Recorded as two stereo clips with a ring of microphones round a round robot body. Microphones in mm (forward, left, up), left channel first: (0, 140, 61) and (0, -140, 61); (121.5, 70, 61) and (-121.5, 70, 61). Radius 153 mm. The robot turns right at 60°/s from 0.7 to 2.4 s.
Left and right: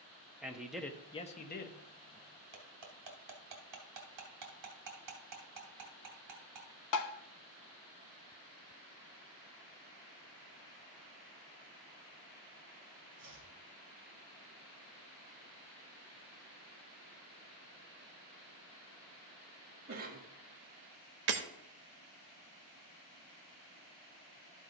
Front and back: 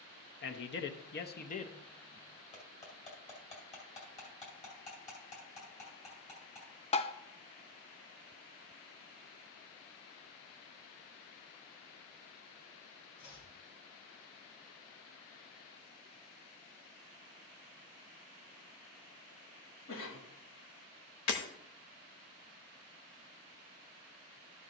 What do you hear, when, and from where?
0.4 s a man speaking: 5° right, 1.0 m; by 1.8 s 60° left, 1.0 m
2.5 s cutlery clinking: 65° right, 2.5 m
6.9 s tapping: 65° left, 0.6 m
13.2 s chopping: 40° right, 5 m
19.9 s a cough: 35° right, 1.7 m
21.3 s breaking glass: 40° right, 0.8 m